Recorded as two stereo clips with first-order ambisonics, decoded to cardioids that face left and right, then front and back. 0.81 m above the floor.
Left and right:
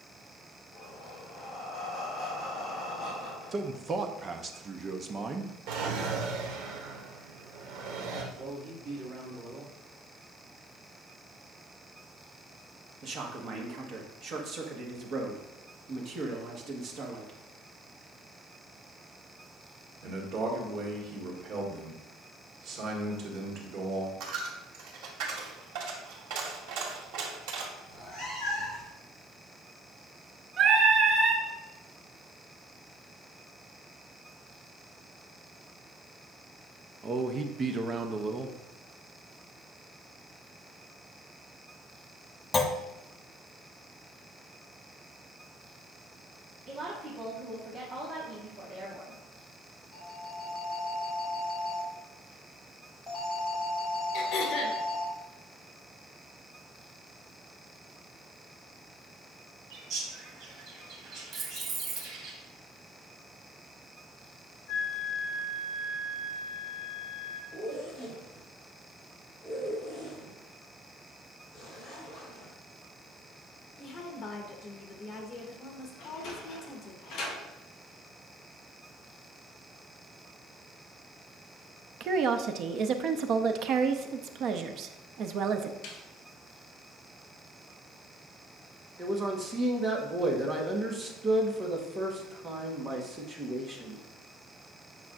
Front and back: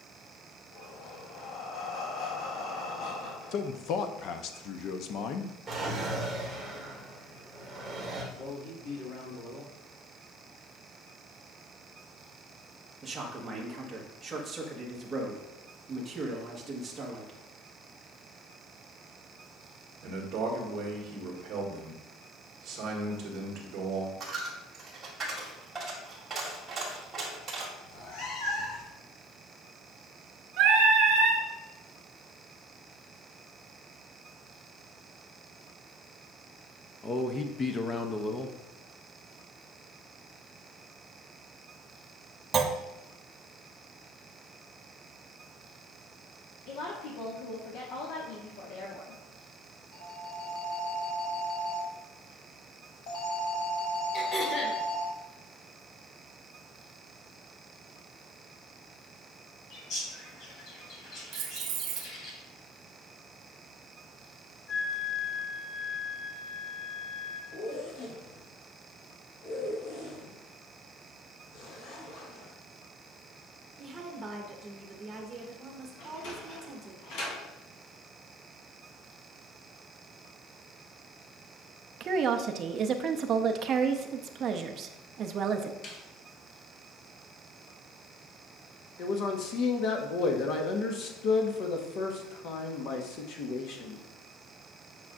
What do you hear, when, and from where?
0.7 s breathing: 15° left, 3.5 m
3.5 s a man speaking: 25° right, 0.6 m
5.7 s a drawer: 105° right, 1.4 m
8.3 s a man speaking: 35° right, 2.5 m
13.0 s a man speaking: 110° right, 1.1 m
20.0 s a man speaking: 135° right, 1.8 m
24.2 s a dropped coin: 110° right, 2 m
27.9 s a cat meowing: 5° right, 3.5 m
30.6 s singing: 140° right, 2 m
37.0 s a man speaking: 55° right, 0.6 m
42.5 s a clunk: 155° left, 0.5 m
46.7 s a woman speaking: 20° right, 1.3 m
49.9 s a phone ringing: straight ahead, 3 m
54.1 s throat clearing: 60° left, 1.5 m
59.7 s a bird: 45° right, 3 m
61.3 s keys jangling: 150° right, 0.9 m
64.7 s a flute: 60° left, 3 m
67.5 s a zipper: 5° left, 4 m
73.8 s a woman speaking: 120° left, 0.9 m
76.0 s a sliding door: 35° left, 3 m
82.0 s a woman speaking: 130° right, 0.6 m
85.8 s a snare drum: 55° left, 2.5 m
89.0 s a man speaking: 20° right, 1.2 m